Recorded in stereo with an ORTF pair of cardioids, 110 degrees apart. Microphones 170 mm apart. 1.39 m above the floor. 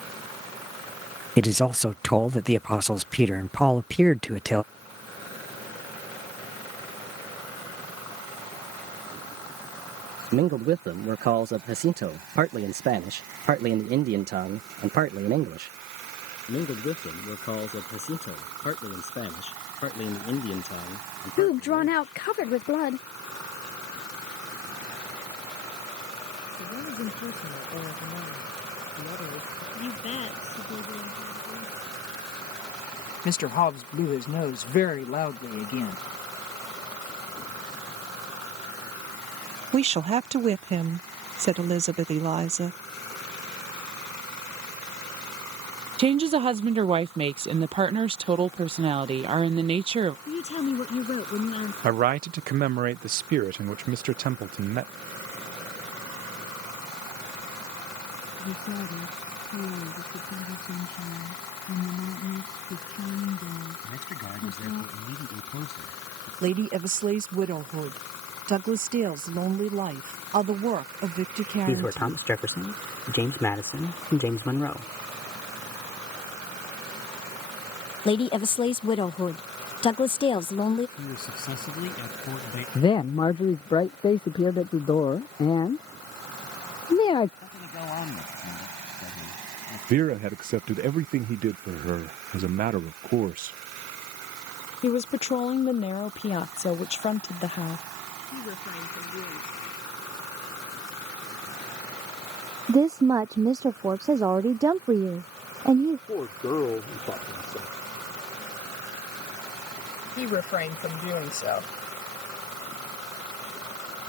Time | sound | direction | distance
1.4 | a man speaking | straight ahead | ?
10.3 | a man speaking | 65° right | ?
16.5 | a man speaking | 40° left | ?
21.4 | a woman speaking | 70° left | ?
26.6 | a woman speaking | 60° left | ?
29.8 | a woman speaking | 40° left | ?
33.2 | a woman speaking | 55° left | ?
39.7 | a woman speaking | 35° right | ?
46.0 | a woman speaking | 35° right | ?
50.3 | a woman speaking | 35° left | ?
51.8 | a man speaking | 60° right | ?
58.4 | a woman speaking | 60° left | ?
63.8 | a man speaking | 65° left | ?
66.4 | a woman speaking | 50° right | ?
71.7 | a man speaking | 15° left | ?
78.0 | a woman speaking | 30° left | ?
81.0 | a man speaking | 55° left | ?
82.8 | a man speaking | 30° left | ?
87.4 | a man speaking | 50° left | ?
89.9 | a man speaking | 60° right | ?
94.8 | a woman speaking | 40° left | ?
98.3 | a woman speaking | 55° left | ?
102.7 | a woman speaking | 20° right | ?
106.1 | a man speaking | 25° left | ?
110.2 | a woman speaking | 50° left | ?